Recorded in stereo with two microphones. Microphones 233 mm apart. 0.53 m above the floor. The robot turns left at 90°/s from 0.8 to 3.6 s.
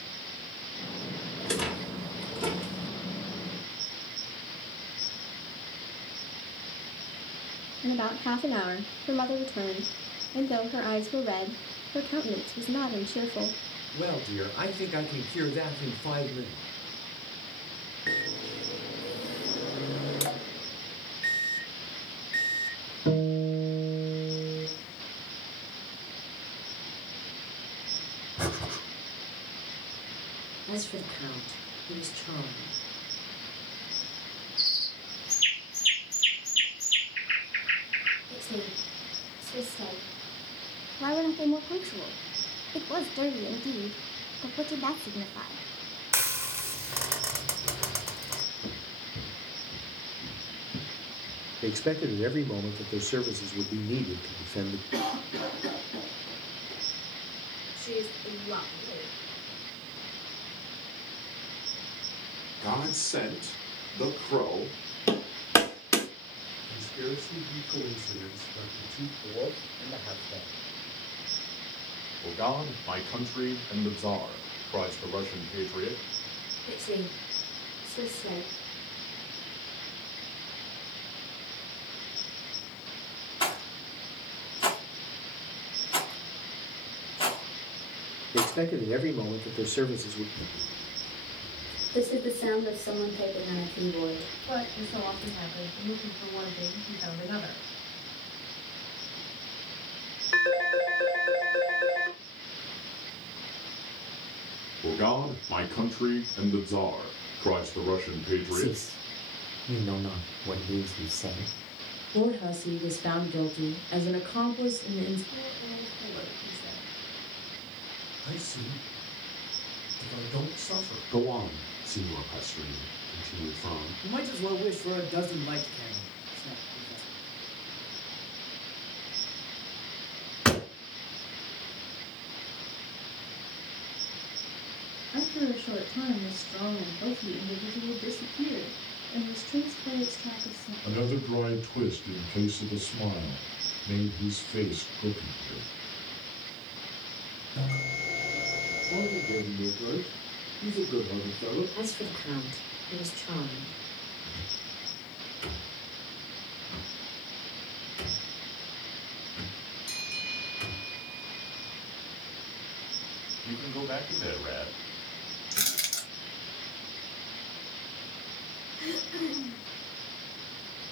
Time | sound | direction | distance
1.4 | a rattle | 5° left (ahead or behind) | 1.2 m
7.8 | a woman speaking | 20° left (ahead or behind) | 0.7 m
13.9 | a man speaking | 50° left (ahead or behind) | 1.1 m
18.1 | a microwave | 60° left (ahead or behind) | 0.9 m
23.1 | a guitar | 65° left (ahead or behind) | 3.5 m
28.4 | breathing | 10° right (ahead or behind) | 0.8 m
30.7 | a woman speaking | 50° left (ahead or behind) | 1.7 m
34.6 | a bird | 70° left (ahead or behind) | 2.5 m
38.3 | a woman speaking | centre (ahead or behind) | 2.5 m
41.0 | a woman speaking | 15° left (ahead or behind) | 0.6 m
46.1 | frying | 10° right (ahead or behind) | 0.8 m
48.6 | footsteps | 60° left (ahead or behind) | 1.0 m
51.6 | a man speaking | 10° right (ahead or behind) | 0.7 m
54.9 | a cough | 70° left (ahead or behind) | 3 m
57.8 | a woman speaking | 50° left (ahead or behind) | 1.6 m
62.6 | a man speaking | 40° left (ahead or behind) | 1.7 m
65.1 | hammering | 10° left (ahead or behind) | 1.0 m
66.6 | a man speaking | 70° left (ahead or behind) | 3.5 m
69.2 | a man speaking | 15° left (ahead or behind) | 2.5 m
72.2 | a man speaking | 15° left (ahead or behind) | 2 m
76.7 | a woman speaking | 65° left (ahead or behind) | 2.5 m
83.4 | a rattle | 20° left (ahead or behind) | 1.2 m
88.3 | a man speaking | 10° left (ahead or behind) | 0.9 m
90.3 | typing on a keyboard | 70° left (ahead or behind) | 2.5 m
94.5 | a woman speaking | 35° left (ahead or behind) | 3 m
100.3 | a phone ringing | 60° left (ahead or behind) | 1.2 m
104.8 | a man speaking | 40° left (ahead or behind) | 0.9 m
108.5 | a man speaking | 15° right (ahead or behind) | 0.9 m
112.1 | a woman speaking | 50° left (ahead or behind) | 1.6 m
115.3 | a woman speaking | 55° left (ahead or behind) | 4 m
118.2 | a man speaking | 80° left | 3.5 m
121.1 | a man speaking | 25° left (ahead or behind) | 1.3 m
124.0 | a man speaking | 40° left (ahead or behind) | 1.4 m
130.4 | a pop | 5° left (ahead or behind) | 1.3 m
135.1 | a woman speaking | 60° left (ahead or behind) | 3.5 m
140.8 | a man speaking | 45° left (ahead or behind) | 3 m
147.6 | a bell | 40° left (ahead or behind) | 3 m
148.9 | a man speaking | 35° left (ahead or behind) | 1.4 m
151.8 | a woman speaking | 15° left (ahead or behind) | 2 m
154.2 | a cupboard door | 70° left (ahead or behind) | 3 m
159.9 | a bell | 45° left (ahead or behind) | 3.5 m
163.4 | a man speaking | 15° left (ahead or behind) | 2.5 m
165.5 | crushing | 60° left (ahead or behind) | 1.9 m
168.8 | throat clearing | 60° left (ahead or behind) | 3.5 m